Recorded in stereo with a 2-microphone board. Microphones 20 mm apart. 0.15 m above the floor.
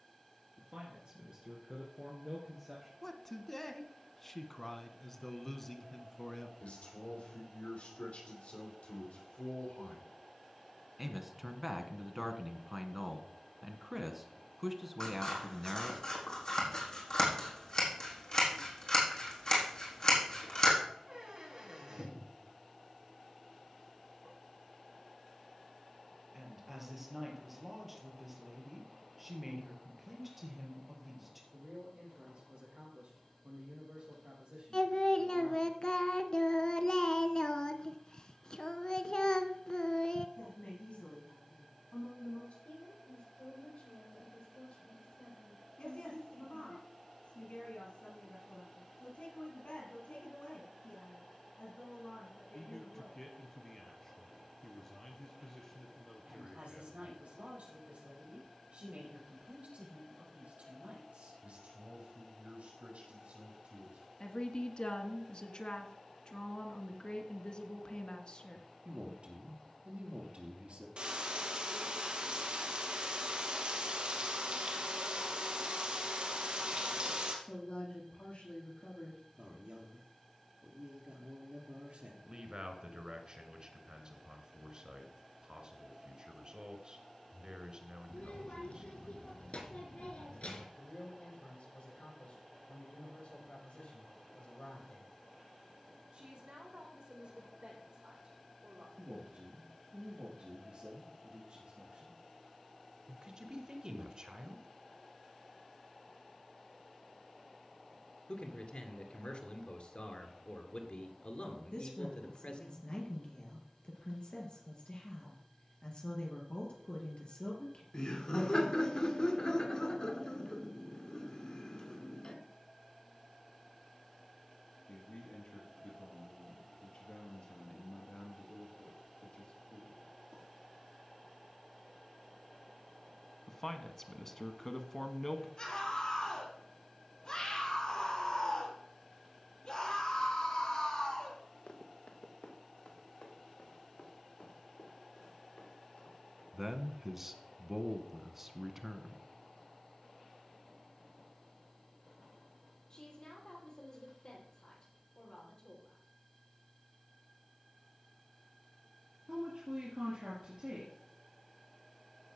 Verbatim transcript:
The finance minister could have formed no conception. "What, today?" she cried, as though losing him forever. His tall figure stretched itself to its full height. Amos turned back into the darkening pine knoll, and Chris pushed his way out to the narrow... And as this knight was lodged with this lady, she made her complaint to him of these two. The real inference was accomplished when the universal proposition... That may easily happen. Among the most... Yes, yes, Mama. Snegario suddenly recollected. "He'll take away the bed, he'll take it away," he added, as though alarmed that they really would. Eager to get into the action, he resigned his position at the military academy. And as this knight was lodged with this lady, she made her complaint to him of these two knights. His tall figure stretched itself to its... Every deed done is a draft drawn on the great invisible paymaster. "You won't do, and you won't do," he said. So London partially recovered. Our young, but we ain't got more than a percent. Leave out the direction which depends upon foresight of possible future results. There is no intelligence. The real inference was accomplished when the universal proposition was arrived at. "She is now about Miss Elizabeth Bennet's height, or rather..." "You won't do, and you won't do," he said, with each inspection. "What could you be thinking of, child? Who can pretend that commercial imposts are, or would be, alone this equal to the present..." Miss Nightingale the princess was to have, and so they were both put into silver ca... If we enter the drawing room, Mister Valentine and Madame de Villefort had just quitted. The finance minister could have formed no... Then his boldness returned. "She is now about Miss Elizabeth Bennet's height, or rather taller." "How much will you contract to take?"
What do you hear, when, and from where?
0.6 s a man speaking: 60° right (ahead or behind), 2.5 m; by 2.9 s centre (ahead or behind), 3 m
3.0 s a man speaking: 10° left (ahead or behind), 1.1 m
6.6 s a man speaking: 75° left (ahead or behind), 6 m
11.0 s a man speaking: 10° right (ahead or behind), 1.3 m
15.0 s scissors: 30° left (ahead or behind), 4.5 m
21.1 s a squeak: 35° right (ahead or behind), 4 m
26.3 s a woman speaking: 10° right (ahead or behind), 3.5 m
31.5 s a man speaking: 60° right (ahead or behind), 5 m
34.7 s singing: 35° left (ahead or behind), 0.9 m
40.4 s a woman speaking: 80° left, 5.5 m
42.6 s a woman speaking: 75° left (ahead or behind), 6.5 m
45.8 s a woman speaking: 70° left (ahead or behind), 4.5 m
52.5 s a man speaking: 20° left (ahead or behind), 2.5 m
56.3 s a woman speaking: 75° right (ahead or behind), 5.5 m
61.4 s a man speaking: 75° right (ahead or behind), 5.5 m
64.2 s a woman speaking: 45° left (ahead or behind), 1.5 m
68.8 s a man speaking: 65° right (ahead or behind), 3 m
71.0 s frying: 60° right (ahead or behind), 2.5 m
77.5 s a woman speaking: 65° left (ahead or behind), 8.5 m
79.4 s a man speaking: 65° right (ahead or behind), 3 m
82.2 s a man speaking: 35° right (ahead or behind), 1.9 m
88.1 s a child speaking: 70° left (ahead or behind), 3.5 m
90.8 s a man speaking: 75° left (ahead or behind), 7 m
96.1 s a woman speaking: 55° right (ahead or behind), 6.5 m
99.0 s a man speaking: 65° right (ahead or behind), 5 m
103.1 s a woman speaking: 35° right (ahead or behind), 1.5 m
108.3 s a man speaking: 60° left (ahead or behind), 2 m
111.7 s a woman speaking: 50° left (ahead or behind), 3.5 m
117.9 s laughter: 40° left (ahead or behind), 1.8 m
124.9 s a man speaking: 60° left (ahead or behind), 3.5 m
130.3 s a pop: 70° right (ahead or behind), 6 m
133.5 s a man speaking: 15° left (ahead or behind), 1.1 m
135.6 s a scream: 35° left (ahead or behind), 5 m
141.7 s running footsteps: 70° left (ahead or behind), 1.9 m; by 146.4 s 80° left, 6.5 m
146.5 s a man speaking: 15° right (ahead or behind), 1.1 m
152.9 s a woman speaking: 40° left (ahead or behind), 5.5 m
159.3 s a woman speaking: 55° right (ahead or behind), 2.5 m